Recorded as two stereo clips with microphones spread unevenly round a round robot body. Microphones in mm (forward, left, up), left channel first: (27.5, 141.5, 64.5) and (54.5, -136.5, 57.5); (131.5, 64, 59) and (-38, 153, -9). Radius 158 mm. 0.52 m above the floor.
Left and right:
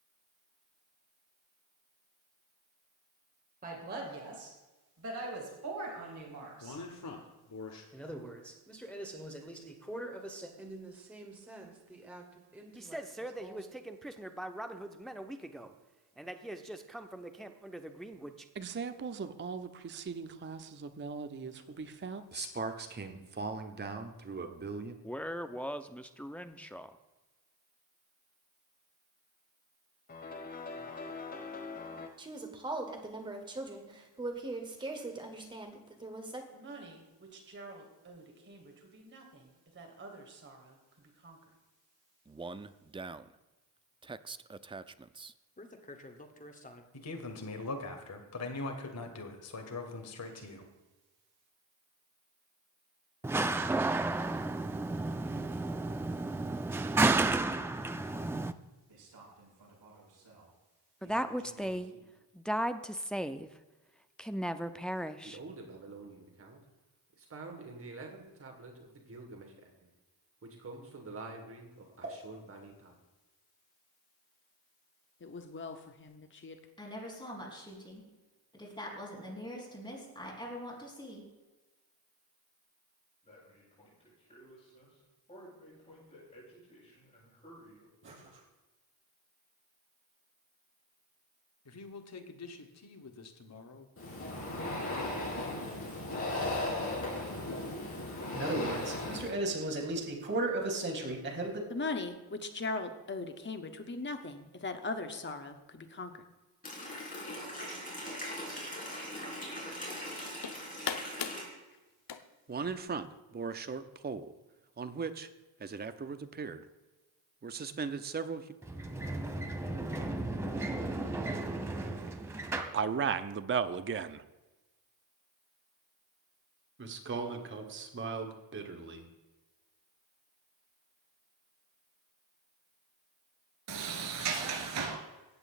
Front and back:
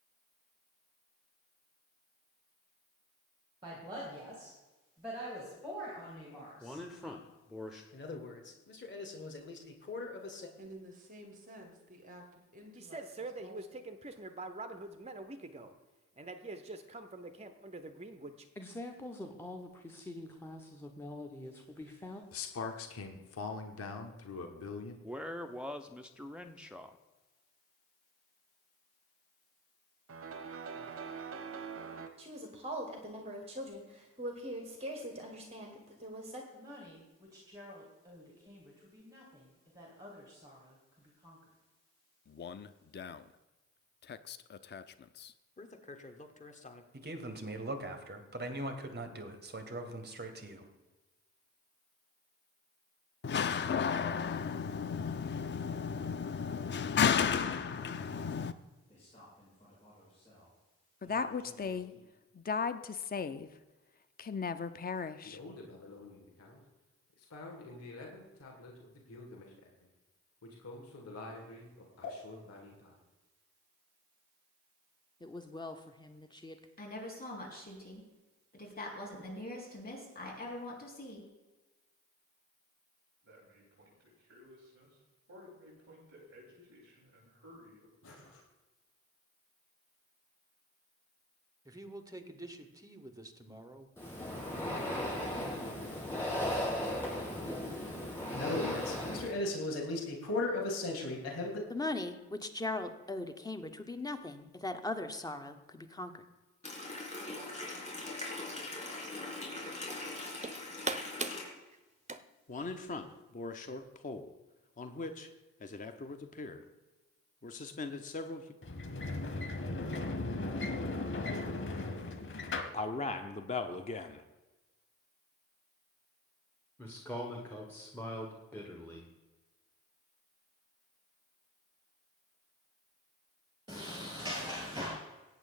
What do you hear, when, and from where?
3.6 s a woman speaking: 145° right, 2.5 m; by 6.8 s 115° right, 4 m
6.6 s a man speaking: 75° left, 1.6 m
7.9 s a man speaking: 10° left, 2 m
10.6 s a woman speaking: 170° right, 2 m
12.8 s a man speaking: 175° right, 1.0 m
18.6 s a woman speaking: 125° right, 1.1 m
22.3 s a man speaking: 35° right, 1.5 m
25.0 s a man speaking: straight behind, 0.8 m
30.1 s a piano: 160° left, 1.0 m
32.2 s a woman speaking: 160° right, 1.9 m
36.5 s a woman speaking: 135° right, 2.5 m
42.2 s a man speaking: 30° right, 0.7 m
45.6 s a man speaking: 35° left, 1.8 m
46.9 s a man speaking: 135° left, 2 m
53.2 s a door slam: 10° right, 0.6 m
58.9 s a man speaking: 105° right, 7 m
61.0 s a woman speaking: 10° left, 0.8 m
65.2 s a man speaking: 50° right, 2.5 m
72.0 s a pop: 30° right, 4 m
75.2 s a woman speaking: 55° left, 1.0 m
76.8 s a woman speaking: 20° left, 5 m
83.2 s a man speaking: 165° left, 8.5 m
88.0 s breathing: 35° right, 4.5 m
91.7 s a man speaking: 100° left, 1.8 m
94.0 s breathing: 50° left, 5.5 m
98.3 s a man speaking: 35° right, 3.5 m
101.7 s a woman speaking: 60° left, 1.5 m
106.6 s a running tap: 30° left, 4.5 m
110.4 s hammering: 100° left, 1.0 m
112.5 s a man speaking: 85° right, 0.9 m
118.6 s a sliding door: 5° right, 1.4 m
122.7 s a man speaking: 100° right, 0.8 m
126.8 s a man speaking: 125° right, 1.9 m
133.7 s a sliding door: 125° right, 1.6 m